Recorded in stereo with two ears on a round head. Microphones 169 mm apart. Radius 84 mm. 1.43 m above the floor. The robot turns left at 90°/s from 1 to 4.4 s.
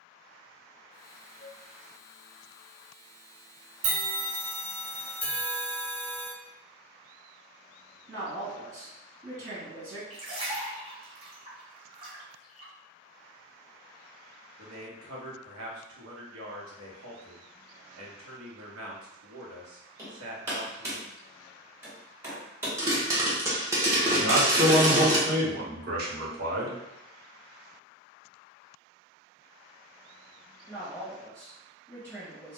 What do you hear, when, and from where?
1.4 s a flute: 30° left (ahead or behind), 0.6 m
3.8 s a bell: 140° right, 0.6 m; by 6.3 s 170° left, 0.6 m
8.1 s a woman speaking: 80° right, 1.5 m
10.1 s a splash: 30° right (ahead or behind), 0.9 m
14.6 s a man speaking: 85° right, 0.8 m
20.0 s hammering: 15° right (ahead or behind), 1.3 m
22.8 s a pop: 15° right (ahead or behind), 0.7 m
24.2 s a man speaking: 55° right (ahead or behind), 0.9 m
30.7 s a woman speaking: 5° left (ahead or behind), 0.7 m